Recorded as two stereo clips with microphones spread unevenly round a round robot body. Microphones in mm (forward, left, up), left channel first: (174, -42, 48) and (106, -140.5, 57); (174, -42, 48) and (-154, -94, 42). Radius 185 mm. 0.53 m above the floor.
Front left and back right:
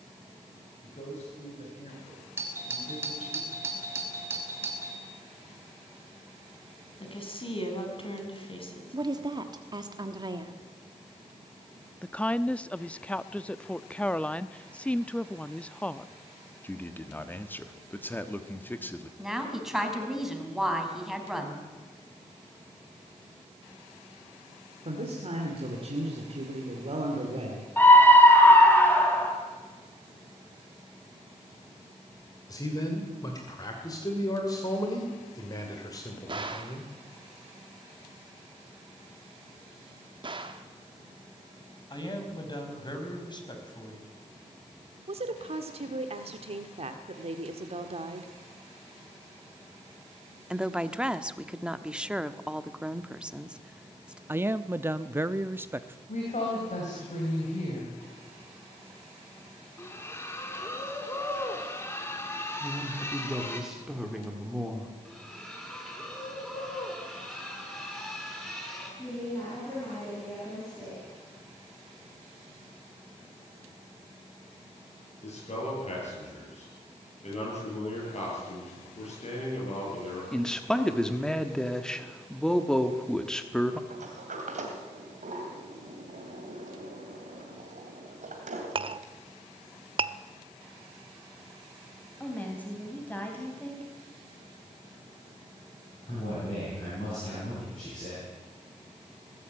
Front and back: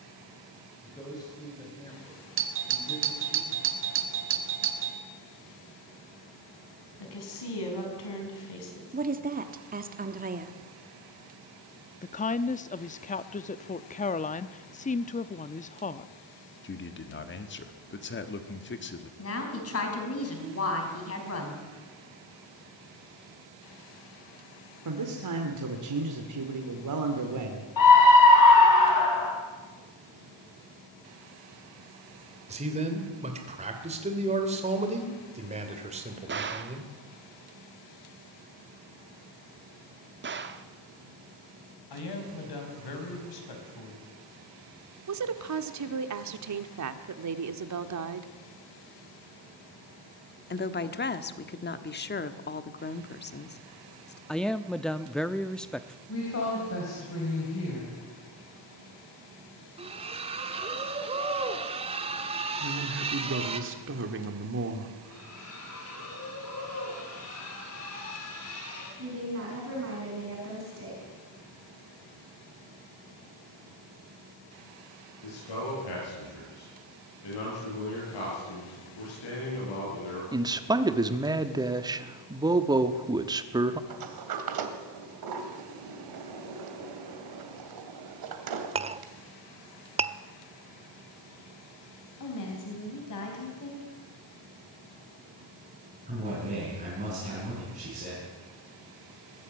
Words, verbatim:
goes through the hymn Invictus. I can see of upturned faces. What is that? Asked Andrea. The kindness of his captors at Fort Caroline seemed to have won his heart. Julia did not answer, but sat looking fixedly. Now he tried to reason why he had run. From this time until the changes of puberty were well underway, is he then much practiced in the art of psalmody? Demanded her simple companion. I am, Madame, very respectful. Was it a positively ascertained fact that Lady Isabel died? And though by dress we could not be sure of all the grown persons, I am, Madame, very respectful. We thought best to bring you here. The unhappy is stirring of more. You may not have reminded me of a mistake. His fellow passengers, in unfamiliar costumes, were standing about with their... In spite of his mad dash, Bobo, who had spurred on, What may, I must have money, she said.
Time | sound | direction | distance
0.8 | a man speaking | 90° left | 4 m
2.4 | a doorbell | 170° left | 1.9 m
7.0 | a woman speaking | 15° left | 5 m
8.9 | a woman speaking | 135° right | 1.4 m
12.0 | a woman speaking | 10° left | 0.7 m
16.6 | a man speaking | 5° left | 1.3 m
19.2 | a woman speaking | 35° right | 5 m
24.9 | a man speaking | 165° right | 2 m
27.8 | a scream | 15° right | 6 m
32.5 | a man speaking | 120° left | 2.5 m
36.3 | a gunshot | 140° right | 1.3 m
41.9 | a man speaking | 5° left | 5 m
45.1 | a woman speaking | 150° right | 1.5 m
50.5 | a woman speaking | 40° right | 1.3 m
54.3 | a man speaking | 80° right | 0.6 m
56.1 | a woman speaking | 60° left | 4 m
59.8 | a splash | 120° left | 1.3 m
62.6 | a man speaking | 145° left | 2.0 m
65.0 | a splash | 30° right | 8.5 m
69.0 | a woman speaking | 135° left | 5 m
75.2 | a man speaking | 30° left | 10 m
80.3 | a man speaking | 125° left | 1.0 m
83.9 | a sliding door | 155° right | 2.5 m
88.8 | a clink | 110° right | 0.6 m
92.2 | a woman speaking | 20° right | 4 m
96.1 | a man speaking | 120° left | 5.5 m